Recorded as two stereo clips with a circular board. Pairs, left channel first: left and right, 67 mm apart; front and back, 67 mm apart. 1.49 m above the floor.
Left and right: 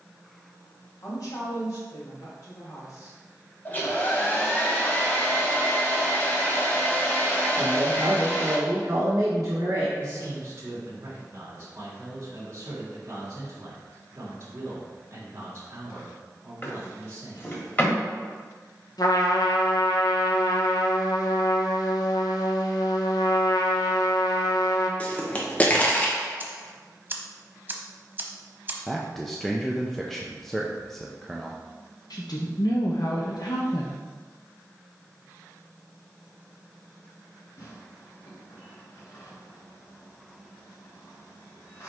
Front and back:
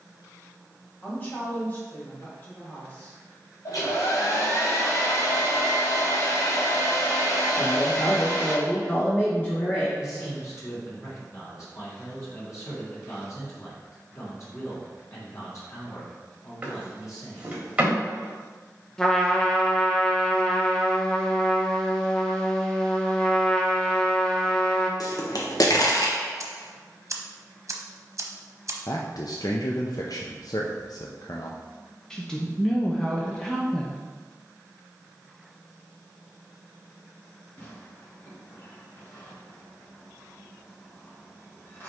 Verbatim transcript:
Unchallenged, they went up to the house. Well, how did the recall a maiden to her aid? He seems to have been recognized by those who have asserted that God's intellect, God's will, and God's power are one and the same. Fact is stranger than fiction, certainly, said the colonel. She didn't know how it had happened.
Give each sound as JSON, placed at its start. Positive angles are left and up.
{"t": 1.0, "sound": "a woman speaking", "azimuth_deg": 60, "distance_m": 2.5}
{"t": 3.6, "sound": "a hair dryer", "azimuth_deg": 25, "distance_m": 1.3}
{"t": 7.6, "sound": "a man speaking", "azimuth_deg": -55, "distance_m": 1.1}
{"t": 10.0, "sound": "a man speaking", "azimuth_deg": -45, "distance_m": 2.5}
{"t": 16.6, "sound": "a drawer", "azimuth_deg": 120, "distance_m": 1.6}
{"t": 19.0, "sound": "a trumpet", "azimuth_deg": 80, "distance_m": 0.8}
{"t": 25.0, "sound": "a pop", "azimuth_deg": 20, "distance_m": 1.1}
{"t": 26.4, "sound": "ticking", "azimuth_deg": -150, "distance_m": 0.8}
{"t": 28.9, "sound": "a man speaking", "azimuth_deg": 5, "distance_m": 0.6}
{"t": 32.1, "sound": "a woman speaking", "azimuth_deg": 80, "distance_m": 0.8}
{"t": 37.6, "sound": "tearing paper", "azimuth_deg": 55, "distance_m": 2.5}